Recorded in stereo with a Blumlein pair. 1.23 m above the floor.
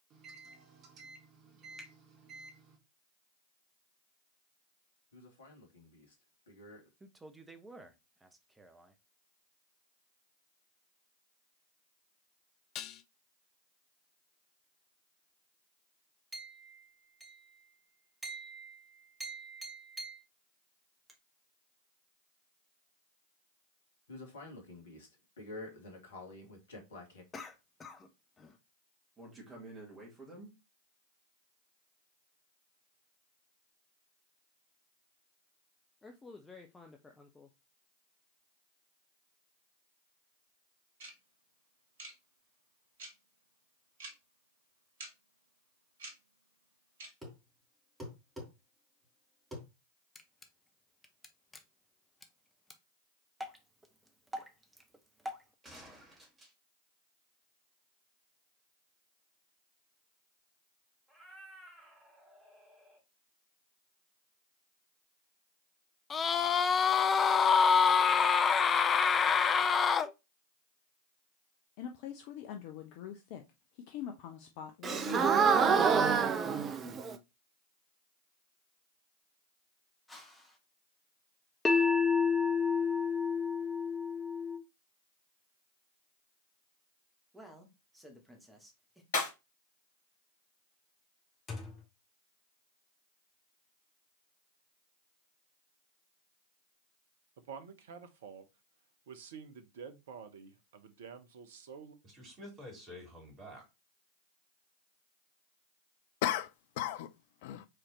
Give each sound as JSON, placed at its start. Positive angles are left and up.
{"t": 0.1, "sound": "a microwave", "azimuth_deg": -30, "distance_m": 1.5}
{"t": 1.8, "sound": "a finger snap", "azimuth_deg": 10, "distance_m": 1.5}
{"t": 5.1, "sound": "a man speaking", "azimuth_deg": 65, "distance_m": 2.5}
{"t": 7.0, "sound": "a man speaking", "azimuth_deg": -10, "distance_m": 1.1}
{"t": 12.8, "sound": "dishes clattering", "azimuth_deg": 35, "distance_m": 0.5}
{"t": 16.3, "sound": "a clink", "azimuth_deg": -10, "distance_m": 3.0}
{"t": 21.1, "sound": "a finger snap", "azimuth_deg": -10, "distance_m": 1.7}
{"t": 24.1, "sound": "a man speaking", "azimuth_deg": 65, "distance_m": 2.5}
{"t": 27.3, "sound": "a cough", "azimuth_deg": 20, "distance_m": 1.4}
{"t": 29.2, "sound": "a man speaking", "azimuth_deg": -20, "distance_m": 2.5}
{"t": 36.0, "sound": "a man speaking", "azimuth_deg": 10, "distance_m": 0.8}
{"t": 41.0, "sound": "ticking", "azimuth_deg": -60, "distance_m": 1.9}
{"t": 47.2, "sound": "a thud", "azimuth_deg": -5, "distance_m": 3.0}
{"t": 50.1, "sound": "a camera shutter", "azimuth_deg": 10, "distance_m": 1.0}
{"t": 53.4, "sound": "dripping", "azimuth_deg": -10, "distance_m": 1.0}
{"t": 55.6, "sound": "a gunshot", "azimuth_deg": -15, "distance_m": 3.0}
{"t": 61.1, "sound": "a cat meowing", "azimuth_deg": -5, "distance_m": 3.0}
{"t": 66.1, "sound": "a scream", "azimuth_deg": 20, "distance_m": 0.7}
{"t": 71.8, "sound": "a woman speaking", "azimuth_deg": 45, "distance_m": 0.8}
{"t": 74.8, "sound": "a gasp", "azimuth_deg": -25, "distance_m": 0.7}
{"t": 80.1, "sound": "a whoosh", "azimuth_deg": 5, "distance_m": 1.8}
{"t": 81.7, "sound": "a bell", "azimuth_deg": 15, "distance_m": 1.1}
{"t": 87.3, "sound": "a man speaking", "azimuth_deg": -5, "distance_m": 1.9}
{"t": 89.1, "sound": "breaking glass", "azimuth_deg": 55, "distance_m": 3.5}
{"t": 91.5, "sound": "a thud", "azimuth_deg": 25, "distance_m": 1.8}
{"t": 97.4, "sound": "a man speaking", "azimuth_deg": -60, "distance_m": 1.0}
{"t": 102.0, "sound": "a man speaking", "azimuth_deg": -25, "distance_m": 3.5}
{"t": 106.2, "sound": "a cough", "azimuth_deg": 50, "distance_m": 0.6}